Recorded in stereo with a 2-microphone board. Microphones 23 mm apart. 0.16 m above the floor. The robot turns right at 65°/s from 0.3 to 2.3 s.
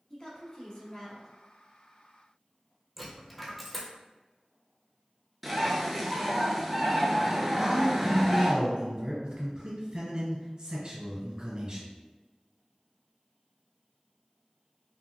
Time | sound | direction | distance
0.1 | a woman speaking | 95° left | 1.1 m
3.0 | a dropped coin | centre (ahead or behind) | 1.1 m
5.4 | a bird | 5° right (ahead or behind) | 0.7 m
7.5 | a man speaking | 40° right (ahead or behind) | 1.6 m